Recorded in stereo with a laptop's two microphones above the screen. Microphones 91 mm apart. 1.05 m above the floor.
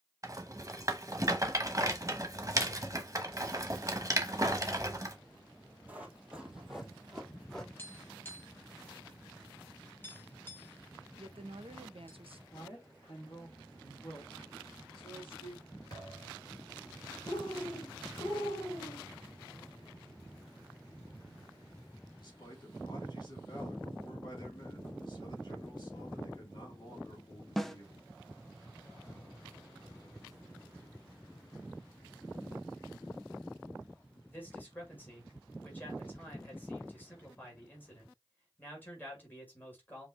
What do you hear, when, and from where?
0.2 s a rattle: 35° right (ahead or behind), 0.9 m
5.9 s running footsteps: 15° right (ahead or behind), 1.4 m; by 7.7 s 5° left (ahead or behind), 2 m
7.8 s tapping: 20° left (ahead or behind), 1.1 m
11.2 s a woman speaking: 80° right, 0.6 m
12.5 s a woman speaking: 55° left (ahead or behind), 2 m
15.9 s a thud: 40° left (ahead or behind), 3.5 m
17.3 s a bird: 65° left (ahead or behind), 1.9 m
22.2 s a man speaking: 50° left (ahead or behind), 3 m
27.6 s a snare drum: centre (ahead or behind), 0.6 m
34.3 s a man speaking: 20° left (ahead or behind), 2 m